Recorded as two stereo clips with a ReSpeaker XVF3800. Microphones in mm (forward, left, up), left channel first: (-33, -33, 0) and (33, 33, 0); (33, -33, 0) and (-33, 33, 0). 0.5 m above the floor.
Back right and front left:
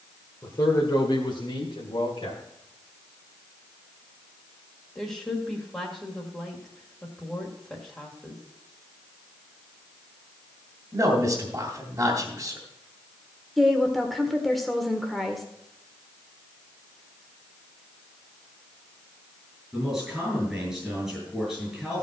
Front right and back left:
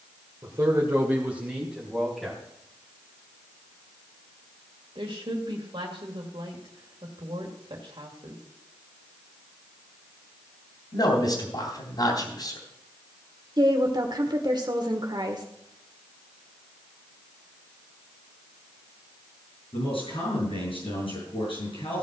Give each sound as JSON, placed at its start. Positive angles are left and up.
{"t": 0.4, "sound": "a man speaking", "azimuth_deg": 175, "distance_m": 2.0}
{"t": 5.0, "sound": "a woman speaking", "azimuth_deg": 150, "distance_m": 2.0}
{"t": 10.9, "sound": "a man speaking", "azimuth_deg": -20, "distance_m": 2.5}
{"t": 13.6, "sound": "a woman speaking", "azimuth_deg": 135, "distance_m": 1.7}
{"t": 19.7, "sound": "a man speaking", "azimuth_deg": -45, "distance_m": 7.0}